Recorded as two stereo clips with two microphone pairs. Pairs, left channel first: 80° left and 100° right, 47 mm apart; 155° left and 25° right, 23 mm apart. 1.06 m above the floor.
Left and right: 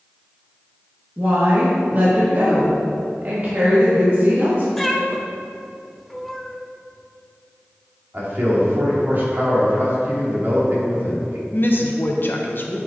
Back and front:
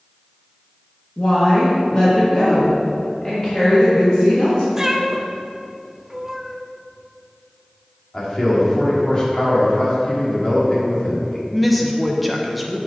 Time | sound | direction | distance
1.2 | a woman speaking | 150° right | 1.6 m
4.8 | a cat meowing | 10° left | 0.8 m
8.1 | a man speaking | 140° right | 2.5 m
11.5 | a woman speaking | 65° left | 0.9 m